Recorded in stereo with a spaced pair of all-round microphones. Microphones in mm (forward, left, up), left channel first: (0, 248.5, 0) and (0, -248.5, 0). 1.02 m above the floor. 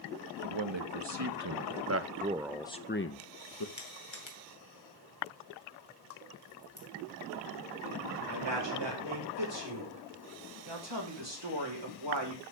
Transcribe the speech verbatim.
And when they proceed to back door, I'll scream. I imagine that name fits you. Now tell me the story of why you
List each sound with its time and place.
0.4 s a man speaking: 65° right (ahead or behind), 1.5 m; by 3.7 s 45° left (ahead or behind), 1.0 m
3.8 s crushing: 65° left (ahead or behind), 3 m
8.3 s a man speaking: 55° right (ahead or behind), 4.5 m